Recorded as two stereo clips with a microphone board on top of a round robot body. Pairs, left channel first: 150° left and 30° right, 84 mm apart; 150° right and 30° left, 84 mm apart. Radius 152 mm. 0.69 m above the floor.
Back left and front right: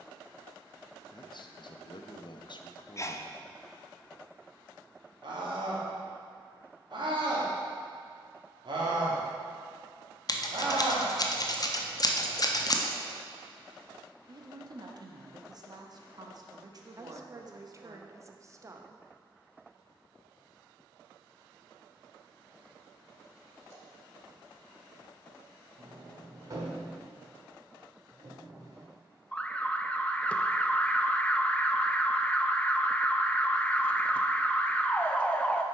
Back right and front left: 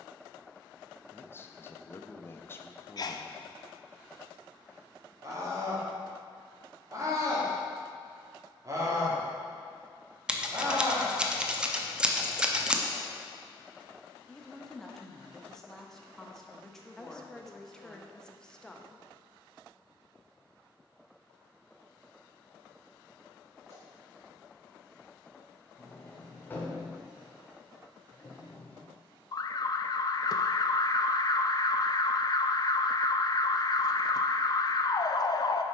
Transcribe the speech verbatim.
This is a River Lakes recording. Ah! Ah! Ah! Ah! We'd like to recommend that this last concert of a true war has returned as stuff.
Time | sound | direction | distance
1.1 | a man speaking | 150° left | 0.8 m
3.0 | a sneeze | 170° right | 0.6 m
5.2 | a scream | 20° right | 2.5 m
10.3 | scissors | 110° left | 0.8 m
14.3 | a woman speaking | 65° right | 1.1 m
17.0 | a woman speaking | 70° right | 0.9 m
23.6 | a pop | 90° left | 2.5 m
25.8 | a sliding door | 80° right | 1.2 m
29.3 | an alarm | 140° right | 0.7 m